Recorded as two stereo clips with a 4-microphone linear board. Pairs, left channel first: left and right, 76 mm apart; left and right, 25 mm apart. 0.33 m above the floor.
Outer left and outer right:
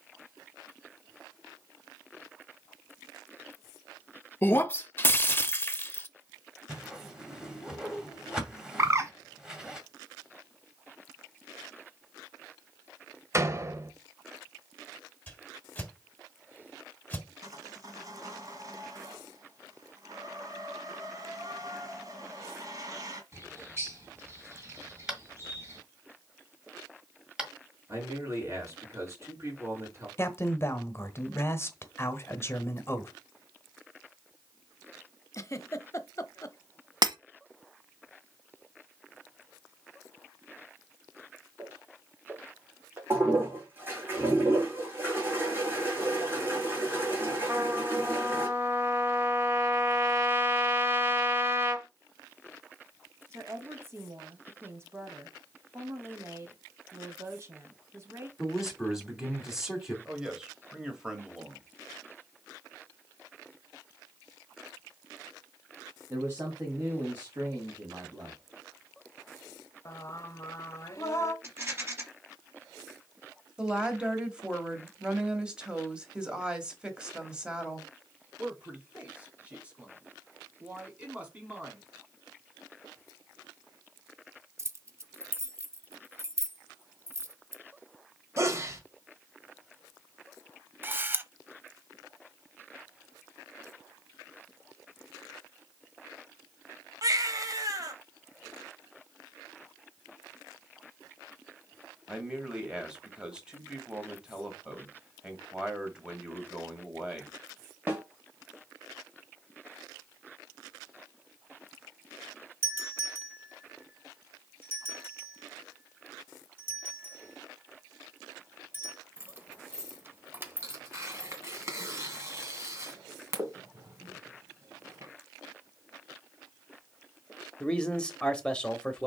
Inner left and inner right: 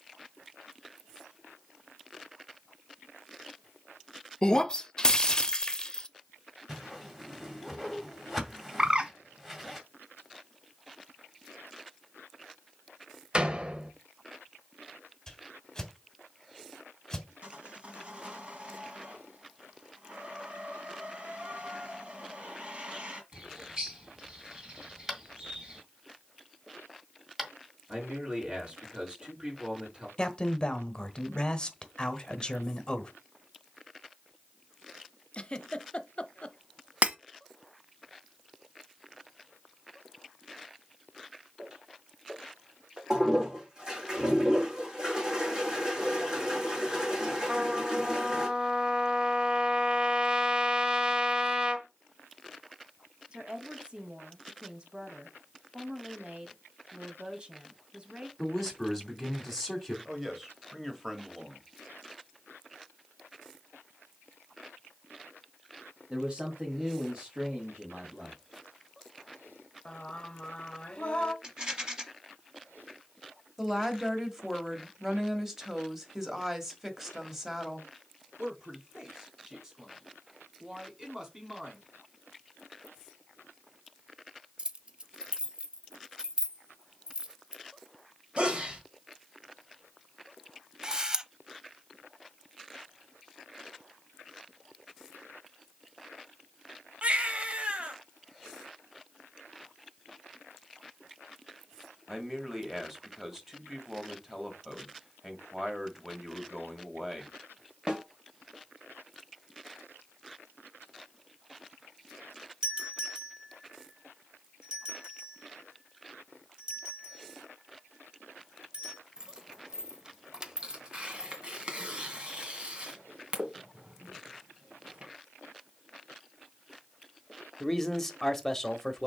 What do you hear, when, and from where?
4.4 s breaking glass: 30° left (ahead or behind), 0.5 m
6.7 s a whoosh: 10° right (ahead or behind), 2.5 m
8.8 s a bird: 40° right (ahead or behind), 1.0 m
13.3 s a door slam: 40° right (ahead or behind), 0.8 m
15.3 s a whoosh: 20° left (ahead or behind), 1.5 m
17.4 s sawing: 50° right (ahead or behind), 2.5 m
23.3 s a bird: 35° right (ahead or behind), 4.5 m
25.1 s tapping: 10° right (ahead or behind), 1.7 m
27.9 s a man speaking: 35° right (ahead or behind), 4 m
30.2 s a man speaking: 35° left (ahead or behind), 1.1 m
35.3 s a giggle: 45° left (ahead or behind), 0.6 m
37.0 s breaking glass: 75° right (ahead or behind), 1.0 m
41.6 s footsteps: 20° right (ahead or behind), 4 m; by 43.0 s 25° right (ahead or behind), 2.5 m
43.1 s a toilet flushing: 25° right (ahead or behind), 4 m
47.5 s a trumpet: 35° right (ahead or behind), 1.2 m
53.3 s a woman speaking: 40° right (ahead or behind), 1.8 m
58.4 s a man speaking: 10° right (ahead or behind), 2.5 m
60.0 s a man speaking: 10° right (ahead or behind), 1.8 m
66.1 s a man speaking: 30° right (ahead or behind), 2 m
69.8 s singing: 45° left (ahead or behind), 0.8 m
71.4 s a rattle: 30° right (ahead or behind), 4 m
73.6 s a woman speaking: 15° right (ahead or behind), 1.8 m
78.4 s a man speaking: 20° right (ahead or behind), 3 m
84.6 s keys jangling: 40° right (ahead or behind), 0.6 m
88.4 s a sneeze: 40° right (ahead or behind), 2.0 m
90.8 s a camera shutter: 30° right (ahead or behind), 0.7 m
97.0 s a baby crying: 55° right (ahead or behind), 1.4 m
102.1 s a man speaking: 15° right (ahead or behind), 2 m
107.9 s a snare drum: 25° right (ahead or behind), 2.5 m
112.6 s a doorbell: 30° right (ahead or behind), 4.5 m
119.2 s keys jangling: 30° right (ahead or behind), 1.0 m
120.6 s tearing paper: 45° right (ahead or behind), 2.0 m
127.6 s a man speaking: 10° left (ahead or behind), 1.1 m